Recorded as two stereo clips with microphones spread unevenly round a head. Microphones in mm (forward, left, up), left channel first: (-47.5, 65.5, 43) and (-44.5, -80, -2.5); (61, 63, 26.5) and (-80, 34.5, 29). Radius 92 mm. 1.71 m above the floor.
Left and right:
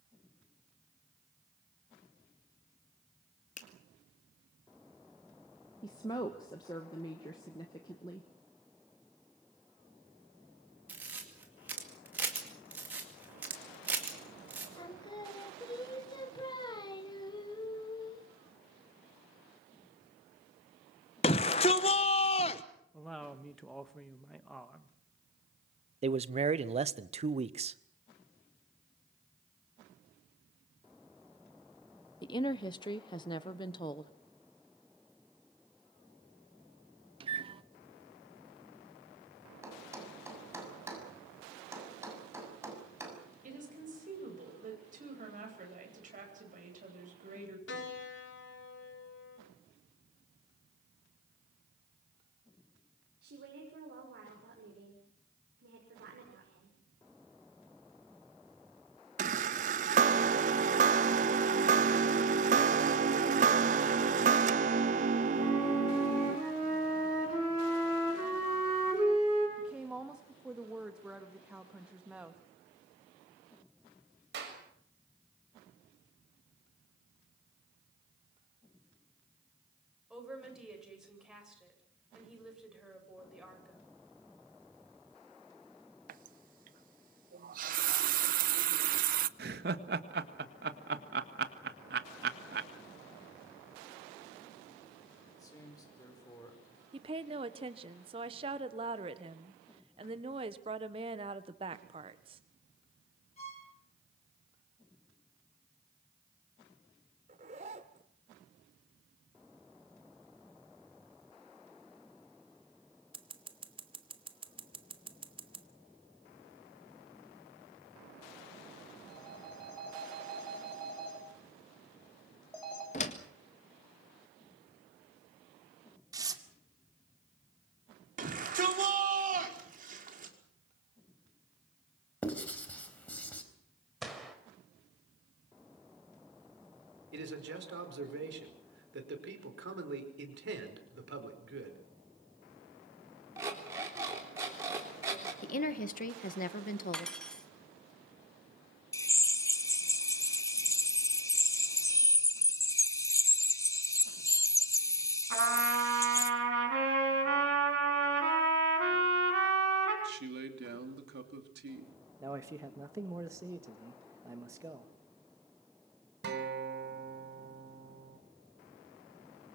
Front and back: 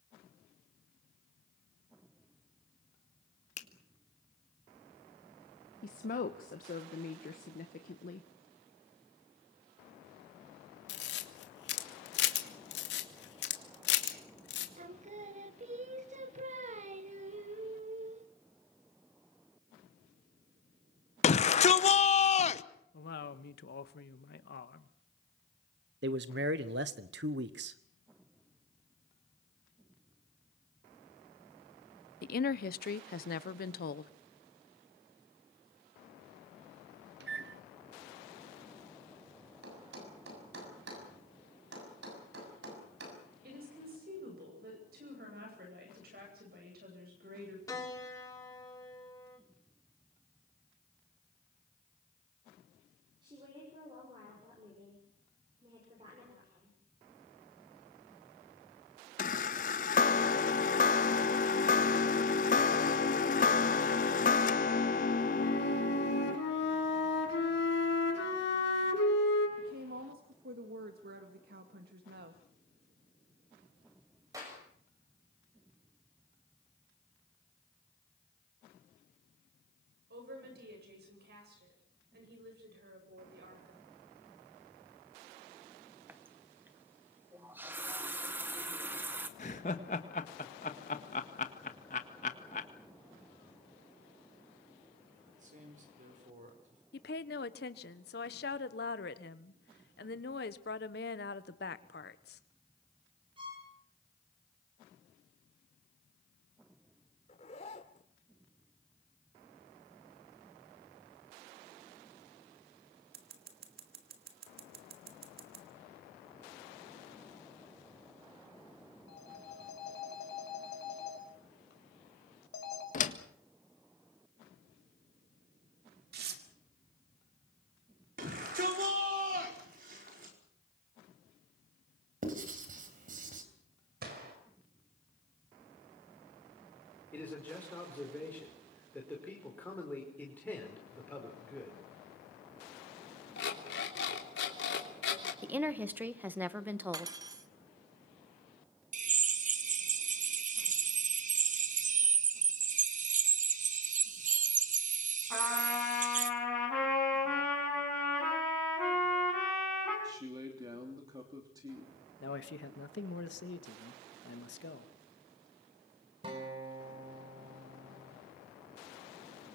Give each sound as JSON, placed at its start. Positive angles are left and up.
{"t": 3.6, "sound": "a finger snap", "azimuth_deg": 50, "distance_m": 1.9}
{"t": 5.8, "sound": "a woman speaking", "azimuth_deg": 30, "distance_m": 1.2}
{"t": 10.9, "sound": "a camera shutter", "azimuth_deg": -5, "distance_m": 2.0}
{"t": 14.8, "sound": "singing", "azimuth_deg": 150, "distance_m": 1.4}
{"t": 21.2, "sound": "a shout", "azimuth_deg": 50, "distance_m": 1.0}
{"t": 22.9, "sound": "a woman speaking", "azimuth_deg": 10, "distance_m": 1.4}
{"t": 26.0, "sound": "a man speaking", "azimuth_deg": -140, "distance_m": 1.1}
{"t": 32.2, "sound": "a woman speaking", "azimuth_deg": 30, "distance_m": 0.9}
{"t": 37.2, "sound": "a microwave", "azimuth_deg": -150, "distance_m": 0.6}
{"t": 39.6, "sound": "a thud", "azimuth_deg": -165, "distance_m": 7.0}
{"t": 43.4, "sound": "a woman speaking", "azimuth_deg": -125, "distance_m": 10.0}
{"t": 47.7, "sound": "a piano", "azimuth_deg": 80, "distance_m": 6.0}
{"t": 53.2, "sound": "a woman speaking", "azimuth_deg": -100, "distance_m": 6.5}
{"t": 59.2, "sound": "a chime", "azimuth_deg": -40, "distance_m": 0.6}
{"t": 65.4, "sound": "a flute", "azimuth_deg": 0, "distance_m": 7.0}
{"t": 69.6, "sound": "a woman speaking", "azimuth_deg": 180, "distance_m": 1.9}
{"t": 74.3, "sound": "a clap", "azimuth_deg": -95, "distance_m": 7.5}
{"t": 80.1, "sound": "a woman speaking", "azimuth_deg": -175, "distance_m": 9.0}
{"t": 86.1, "sound": "a running tap", "azimuth_deg": -100, "distance_m": 0.7}
{"t": 89.4, "sound": "laughter", "azimuth_deg": -45, "distance_m": 1.7}
{"t": 95.3, "sound": "a man speaking", "azimuth_deg": 155, "distance_m": 5.0}
{"t": 96.9, "sound": "a woman speaking", "azimuth_deg": -25, "distance_m": 1.3}
{"t": 103.4, "sound": "a violin", "azimuth_deg": 135, "distance_m": 10.0}
{"t": 107.3, "sound": "a zipper", "azimuth_deg": -30, "distance_m": 1.7}
{"t": 113.1, "sound": "scissors", "azimuth_deg": -150, "distance_m": 1.9}
{"t": 119.1, "sound": "a phone ringing", "azimuth_deg": 10, "distance_m": 4.5}
{"t": 122.9, "sound": "a door slam", "azimuth_deg": 45, "distance_m": 1.8}
{"t": 126.1, "sound": "tearing paper", "azimuth_deg": -165, "distance_m": 2.0}
{"t": 128.2, "sound": "a shout", "azimuth_deg": -120, "distance_m": 5.5}
{"t": 132.2, "sound": "writing", "azimuth_deg": 165, "distance_m": 3.5}
{"t": 134.0, "sound": "a gunshot", "azimuth_deg": 175, "distance_m": 5.0}
{"t": 137.1, "sound": "a man speaking", "azimuth_deg": -70, "distance_m": 5.0}
{"t": 143.4, "sound": "an alarm clock", "azimuth_deg": -10, "distance_m": 3.0}
{"t": 145.4, "sound": "a woman speaking", "azimuth_deg": 115, "distance_m": 1.5}
{"t": 146.9, "sound": "cutlery clinking", "azimuth_deg": 145, "distance_m": 1.0}
{"t": 148.9, "sound": "a drill", "azimuth_deg": 155, "distance_m": 1.1}
{"t": 155.3, "sound": "a trumpet", "azimuth_deg": -75, "distance_m": 7.0}
{"t": 160.0, "sound": "a woman speaking", "azimuth_deg": -95, "distance_m": 3.0}
{"t": 162.2, "sound": "a man speaking", "azimuth_deg": -10, "distance_m": 1.8}
{"t": 166.2, "sound": "a guitar", "azimuth_deg": -105, "distance_m": 3.5}